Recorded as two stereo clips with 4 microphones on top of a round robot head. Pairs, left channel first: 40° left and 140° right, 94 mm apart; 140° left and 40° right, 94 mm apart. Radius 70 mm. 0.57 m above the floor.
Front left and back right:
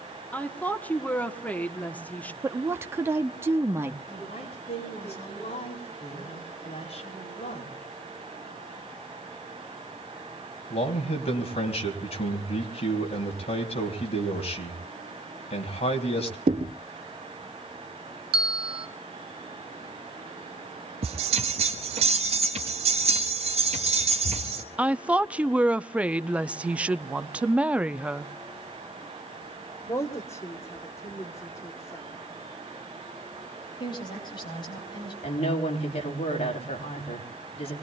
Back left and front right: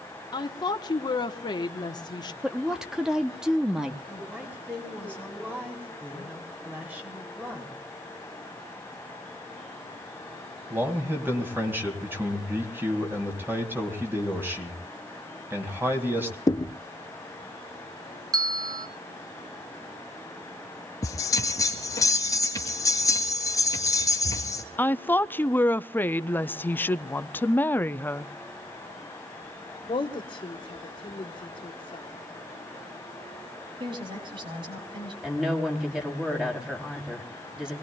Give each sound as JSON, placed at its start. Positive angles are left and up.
{"t": 0.3, "sound": "a woman speaking", "azimuth_deg": 110, "distance_m": 1.4}
{"t": 2.4, "sound": "a woman speaking", "azimuth_deg": -120, "distance_m": 1.0}
{"t": 4.1, "sound": "a woman speaking", "azimuth_deg": 30, "distance_m": 5.5}
{"t": 10.7, "sound": "a man speaking", "azimuth_deg": 25, "distance_m": 3.5}
{"t": 16.5, "sound": "a thud", "azimuth_deg": -165, "distance_m": 0.6}
{"t": 18.3, "sound": "a bell", "azimuth_deg": -100, "distance_m": 0.8}
{"t": 21.0, "sound": "a bell", "azimuth_deg": -165, "distance_m": 1.6}
{"t": 24.8, "sound": "a woman speaking", "azimuth_deg": 165, "distance_m": 0.6}
{"t": 29.9, "sound": "a woman speaking", "azimuth_deg": 95, "distance_m": 1.8}
{"t": 33.8, "sound": "a woman speaking", "azimuth_deg": 0, "distance_m": 5.5}
{"t": 35.2, "sound": "a woman speaking", "azimuth_deg": 40, "distance_m": 3.5}